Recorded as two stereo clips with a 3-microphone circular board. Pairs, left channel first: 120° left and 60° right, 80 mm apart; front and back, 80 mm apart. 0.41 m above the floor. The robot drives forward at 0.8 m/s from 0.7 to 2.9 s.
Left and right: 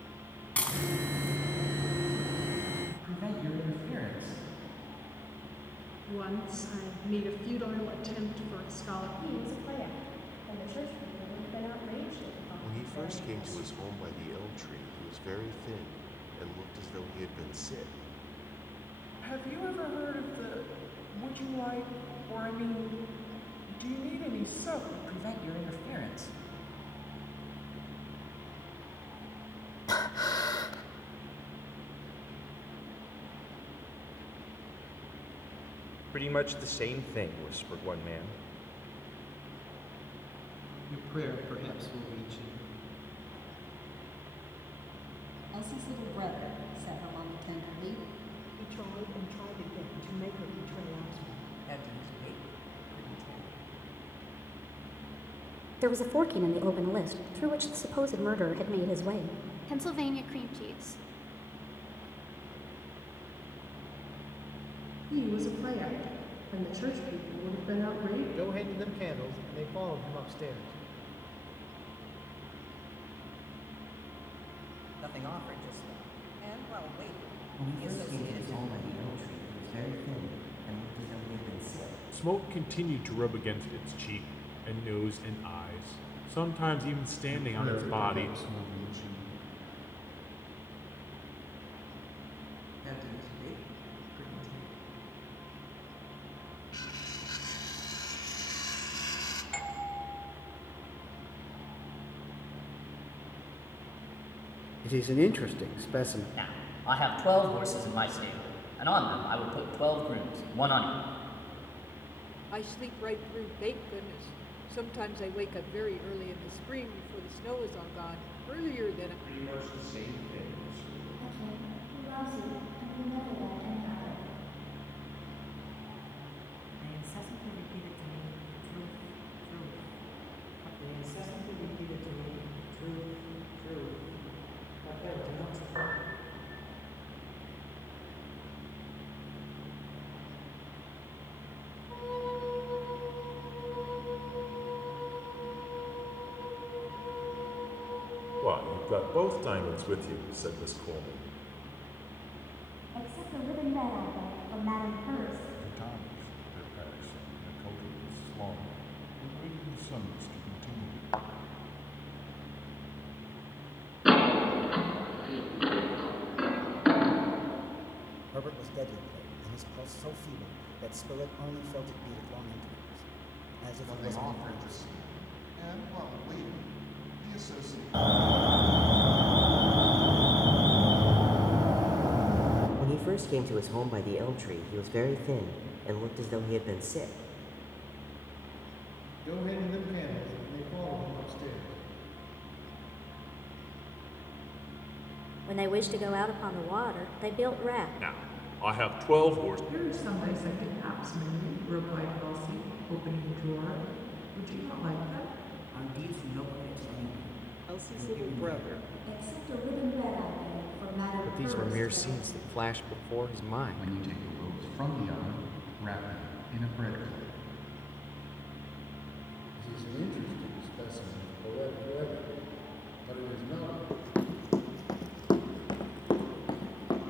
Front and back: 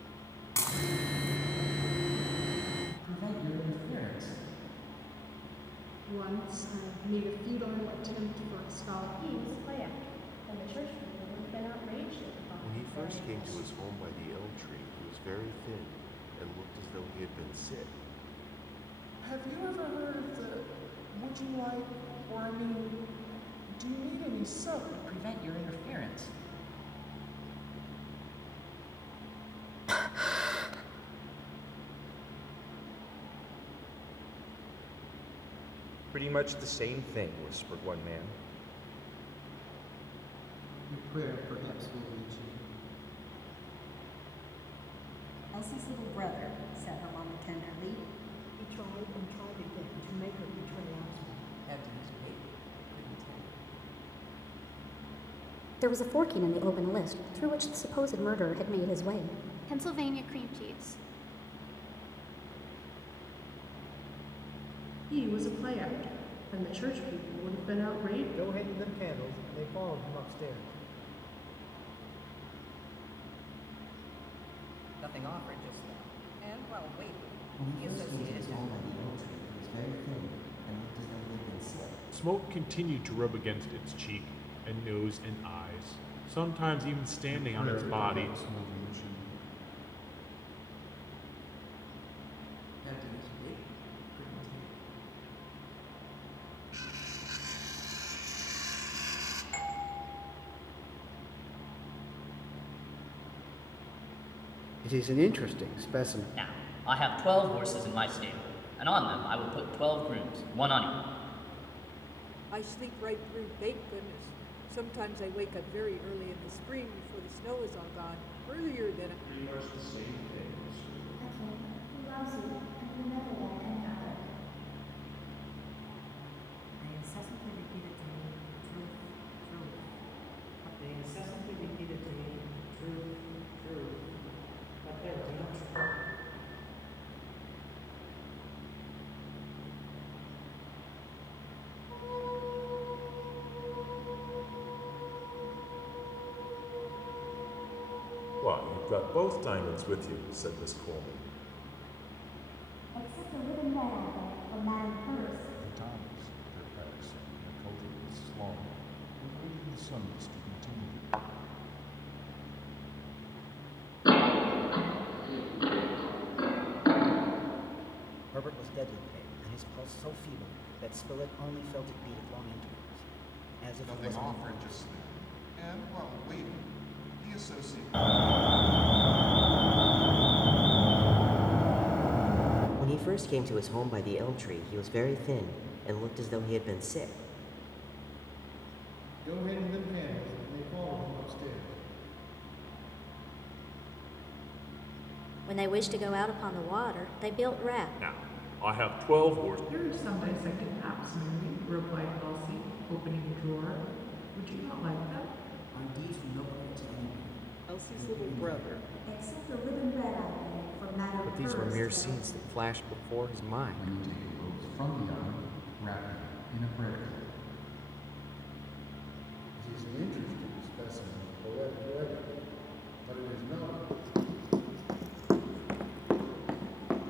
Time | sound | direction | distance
0.6 | dishes clattering | 50° left | 2 m
2.9 | a man speaking | 10° left | 3.5 m
6.1 | a woman speaking | 160° right | 4 m
9.2 | a woman speaking | 70° left | 2.5 m
12.6 | a man speaking | 130° right | 1.2 m
19.2 | a woman speaking | 175° right | 2.5 m
24.9 | a man speaking | 75° left | 2.5 m
29.9 | breathing | 100° left | 0.5 m
36.1 | a man speaking | 165° left | 1.0 m
40.9 | a man speaking | 145° right | 3.5 m
45.5 | a woman speaking | 55° right | 3 m
48.6 | a woman speaking | 55° left | 1.8 m
51.7 | a woman speaking | 160° left | 2 m
55.8 | a woman speaking | 20° right | 1.2 m
59.7 | a woman speaking | 55° left | 0.8 m
65.1 | a woman speaking | 100° right | 4.5 m
68.3 | a man speaking | 25° left | 1.2 m
75.0 | a man speaking | 115° right | 2.5 m
77.6 | a man speaking | 5° left | 2.5 m
82.1 | a man speaking | 125° left | 0.8 m
87.3 | a man speaking | 35° right | 2 m
92.8 | a woman speaking | 15° right | 4.5 m
96.7 | cutlery clinking | 145° left | 1.1 m
99.5 | a doorbell | 40° left | 1.8 m
104.8 | a man speaking | 135° left | 0.8 m
106.4 | a man speaking | 80° left | 2.5 m
112.5 | a woman speaking | 175° left | 0.9 m
119.2 | a man speaking | straight ahead | 7.5 m
121.2 | a woman speaking | 45° right | 8 m
126.8 | a man speaking | 60° left | 3 m
130.8 | a man speaking | 75° left | 8.5 m
135.8 | a piano | 25° right | 9.5 m
141.9 | a flute | 40° left | 1.2 m
148.4 | a man speaking | 20° right | 1.7 m
152.9 | a woman speaking | 5° right | 3 m
155.6 | a man speaking | straight behind | 2.5 m
161.1 | a thud | 100° left | 1.2 m
164.1 | a door slam | 25° left | 4.5 m
168.3 | a man speaking | 75° right | 1.2 m
173.9 | a man speaking | 90° right | 3 m
177.9 | an alarm | 75° right | 2.5 m
182.8 | a man speaking | 80° right | 1.0 m
189.2 | a man speaking | 150° left | 6 m
195.5 | a woman speaking | 90° right | 1.1 m
198.0 | a man speaking | 150° right | 1.3 m
199.7 | a woman speaking | 110° right | 6 m
205.7 | a man speaking | 10° left | 4 m
207.7 | a woman speaking | 40° right | 1.1 m
209.1 | a woman speaking | 50° right | 5.5 m
211.2 | a man speaking | 160° left | 0.8 m
213.8 | a man speaking | 20° left | 2.5 m
219.6 | a man speaking | 140° left | 7 m
223.9 | running footsteps | 160° right | 1.4 m